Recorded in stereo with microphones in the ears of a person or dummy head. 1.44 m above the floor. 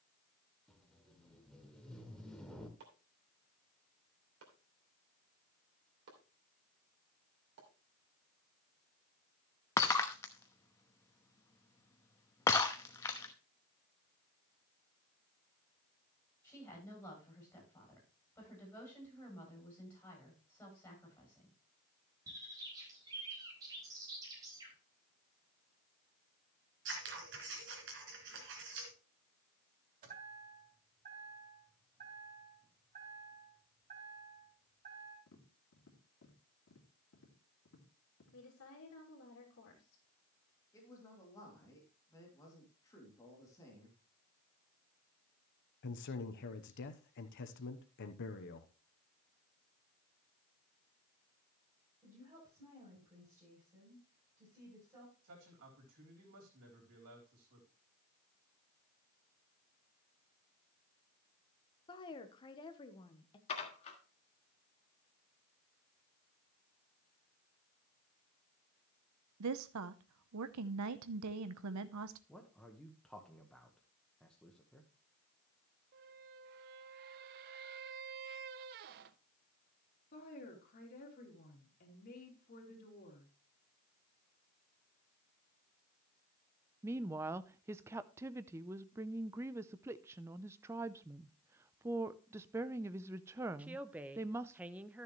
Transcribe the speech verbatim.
She had no love for her stepfather, but her devotion to her mother was entire, self-sacrificing. We decided on the latter course. It was not a lie, but it wasn't truth all the same. Concerning Herod's death and testament and burial. Could you help smiling, Prince Jason, to see the self... Such an opportunity must never be allowed to slip. Fire! Cried everyone. This thought, working night and day in Clement Austin... What are you talking about? Asked Lucifer. Fire! Cried everyone, and made for the door. Meanwhile, his captivity was bringing grievous affliction on his tribesmen, for, despairing of his return, she obeyed, they must... hanging her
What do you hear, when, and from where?
0.7 s tape being pulled: 5° left (ahead or behind), 1.1 m
2.8 s chopping: 65° right (ahead or behind), 2.5 m
9.8 s breaking glass: 20° left (ahead or behind), 0.9 m
16.4 s a woman speaking: 10° left (ahead or behind), 7.5 m
22.3 s a bird: 20° right (ahead or behind), 4.5 m
26.9 s scissors: 60° right (ahead or behind), 2.5 m
30.0 s a chime: 45° right (ahead or behind), 3 m
35.3 s tapping: 70° left (ahead or behind), 2.5 m
38.3 s a woman speaking: 70° left (ahead or behind), 2.5 m
40.7 s a man speaking: 15° left (ahead or behind), 2.5 m
45.8 s a man speaking: 55° left (ahead or behind), 0.9 m
52.0 s a woman speaking: 20° right (ahead or behind), 8.5 m
55.2 s a man speaking: 70° right (ahead or behind), 3.5 m
61.9 s a woman speaking: 25° left (ahead or behind), 1.1 m
63.5 s dishes clattering: 30° left (ahead or behind), 1.5 m
69.4 s a woman speaking: 80° right, 0.8 m
72.3 s a man speaking: 5° left (ahead or behind), 1.1 m
75.9 s a squeak: 50° right (ahead or behind), 0.6 m
80.1 s a woman speaking: 45° left (ahead or behind), 3 m
86.8 s a woman speaking: 15° right (ahead or behind), 0.5 m
93.6 s a woman speaking: 10° right (ahead or behind), 0.5 m